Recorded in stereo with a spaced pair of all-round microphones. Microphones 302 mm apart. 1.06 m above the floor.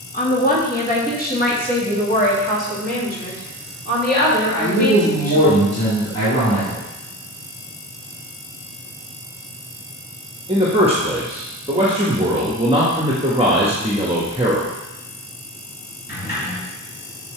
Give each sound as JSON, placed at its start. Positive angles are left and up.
{"t": 0.1, "sound": "a woman speaking", "side_deg": 25, "distance_m": 1.3}
{"t": 4.6, "sound": "a man speaking", "side_deg": 20, "distance_m": 2.5}
{"t": 10.5, "sound": "a man speaking", "side_deg": -20, "distance_m": 1.1}
{"t": 16.1, "sound": "a sliding door", "side_deg": 30, "distance_m": 1.9}